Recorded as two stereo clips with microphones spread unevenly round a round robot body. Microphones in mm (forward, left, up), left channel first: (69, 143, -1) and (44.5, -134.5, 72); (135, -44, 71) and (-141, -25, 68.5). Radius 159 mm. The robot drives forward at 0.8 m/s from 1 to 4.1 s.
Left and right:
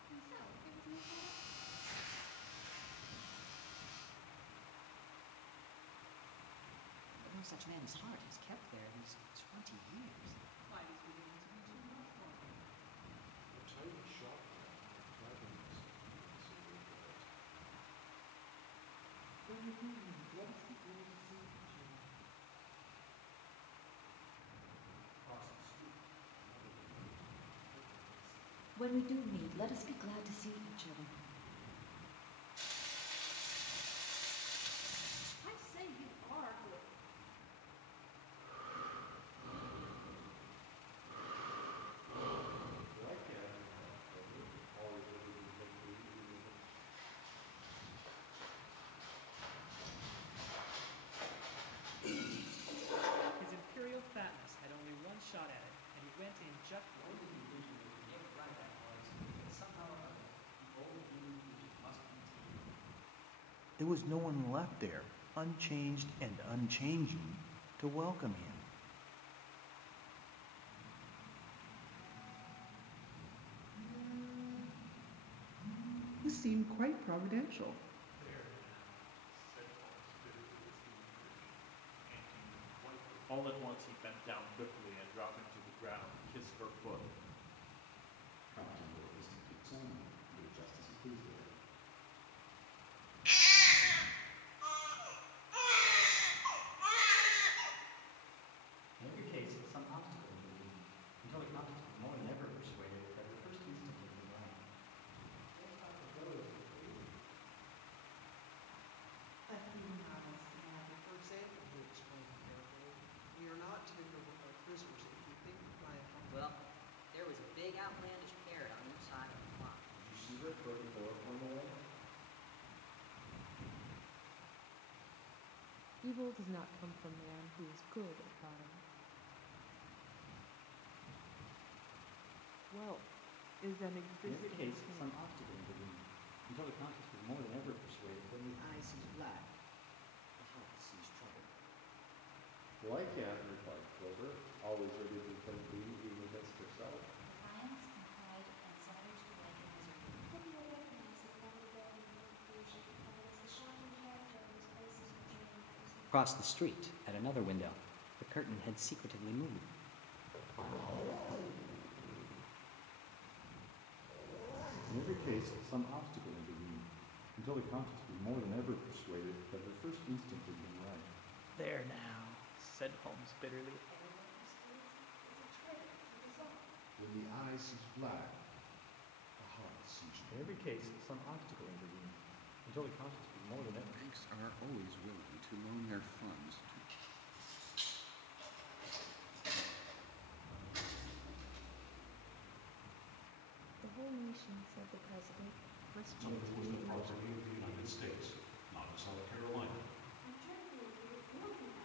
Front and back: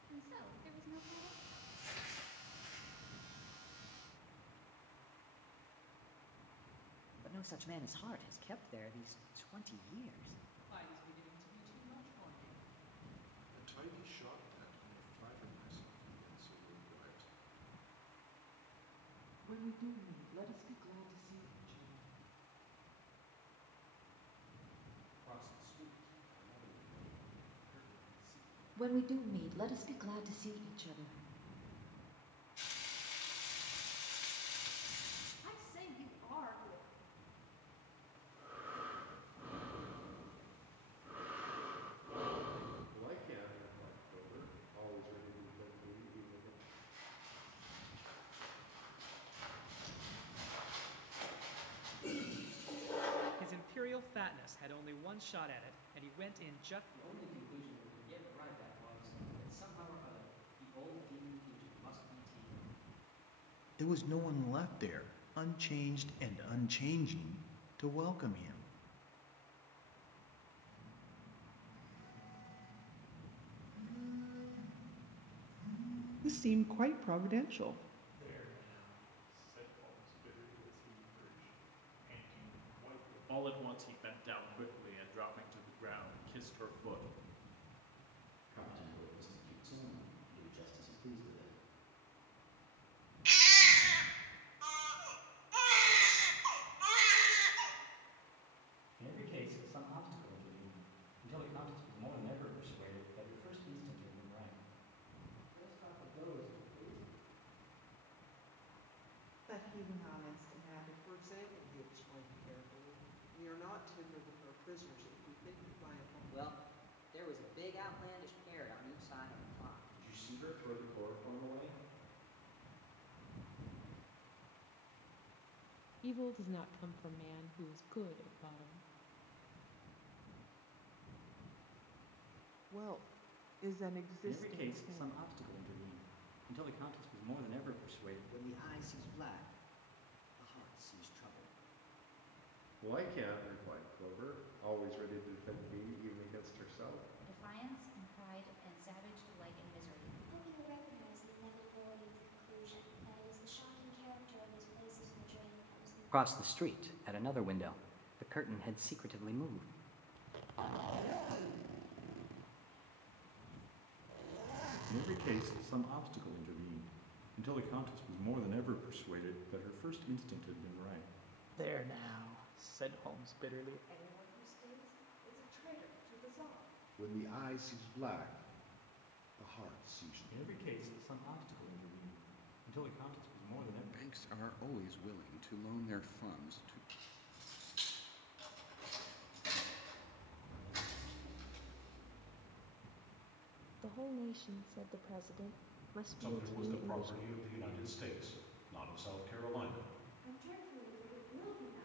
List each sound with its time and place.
0.1 s a woman speaking: 125° left, 1.1 m; by 1.6 s 145° left, 1.4 m
1.7 s crumpling: 105° right, 7.5 m; by 2.9 s 110° right, 7.5 m
7.2 s a man speaking: 85° right, 0.9 m
10.6 s a woman speaking: 50° right, 5 m
13.5 s a man speaking: 165° right, 2 m
19.4 s a woman speaking: 165° right, 1.2 m
25.2 s a man speaking: 115° right, 4 m
28.8 s a woman speaking: 110° left, 1.3 m
32.6 s frying: 15° right, 3 m
35.4 s a woman speaking: 40° left, 1.5 m
38.1 s breathing: 100° right, 1.5 m
42.9 s a man speaking: 145° right, 2 m
46.6 s footsteps: 165° right, 8 m; by 51.9 s 170° left, 7 m
52.0 s a toilet flushing: 80° left, 1.9 m
53.4 s a man speaking: 160° right, 0.6 m
56.9 s a man speaking: 105° left, 6 m
63.8 s a man speaking: 5° left, 0.7 m
70.6 s a phone buzzing: 175° right, 7 m
76.2 s a woman speaking: 150° right, 0.7 m
78.2 s a man speaking: 110° left, 3.5 m
83.3 s a man speaking: 155° left, 1.5 m
88.5 s a man speaking: 140° left, 3 m
93.2 s a baby crying: 175° left, 1.6 m
99.0 s a man speaking: 110° left, 4.5 m
105.5 s a man speaking: 120° left, 5 m
109.5 s a woman speaking: 100° right, 2 m
111.0 s a woman speaking: 75° left, 2 m
116.3 s a man speaking: 75° left, 1.7 m
119.9 s a man speaking: straight behind, 2.5 m
126.0 s a woman speaking: 5° left, 0.5 m
132.7 s a woman speaking: 115° left, 0.5 m
134.2 s a man speaking: 140° left, 1.3 m
138.3 s a man speaking: 35° right, 2 m
142.8 s a man speaking: 175° left, 1.2 m
147.3 s a woman speaking: 90° right, 3 m
150.3 s a woman speaking: straight behind, 4.5 m
156.1 s a man speaking: 95° left, 0.6 m
160.2 s a zipper: 170° left, 0.6 m
164.9 s a man speaking: 175° left, 1.1 m
171.6 s a man speaking: 125° left, 0.6 m
173.9 s a woman speaking: 100° right, 4.5 m
177.0 s a man speaking: 100° right, 1.3 m
180.3 s a man speaking: straight ahead, 2 m
183.9 s a man speaking: 40° right, 0.7 m
186.9 s keys jangling: 140° right, 6.5 m
193.8 s a woman speaking: 135° right, 0.7 m
196.2 s a man speaking: 85° left, 4.5 m
200.2 s a woman speaking: 120° left, 5.5 m